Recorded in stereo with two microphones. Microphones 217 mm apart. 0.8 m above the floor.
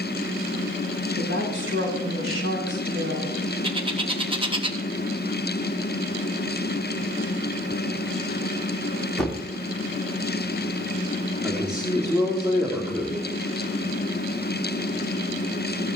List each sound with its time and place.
1.2 s a woman speaking: 75° right (ahead or behind), 6 m
3.6 s a bird: 25° right (ahead or behind), 1.2 m
9.2 s a thud: 5° left (ahead or behind), 2.5 m
11.4 s a man speaking: 5° right (ahead or behind), 2.5 m